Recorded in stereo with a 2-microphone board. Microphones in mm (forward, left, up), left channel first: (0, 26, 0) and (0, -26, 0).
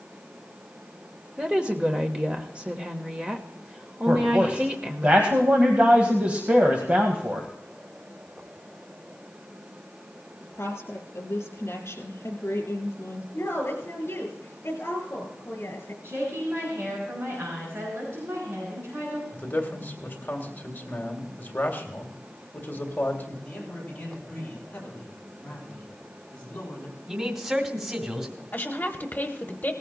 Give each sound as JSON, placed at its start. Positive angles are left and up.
{"t": 1.4, "sound": "a woman speaking", "side_deg": -20, "distance_m": 0.9}
{"t": 4.1, "sound": "a man speaking", "side_deg": -30, "distance_m": 1.5}
{"t": 10.4, "sound": "a woman speaking", "side_deg": 55, "distance_m": 3.5}
{"t": 13.3, "sound": "a woman speaking", "side_deg": 50, "distance_m": 6.5}
{"t": 16.0, "sound": "a woman speaking", "side_deg": -55, "distance_m": 4.5}
{"t": 19.3, "sound": "a man speaking", "side_deg": 35, "distance_m": 1.7}
{"t": 23.4, "sound": "a man speaking", "side_deg": 20, "distance_m": 8.5}
{"t": 27.1, "sound": "a man speaking", "side_deg": -25, "distance_m": 2.0}
{"t": 28.5, "sound": "a woman speaking", "side_deg": 30, "distance_m": 1.1}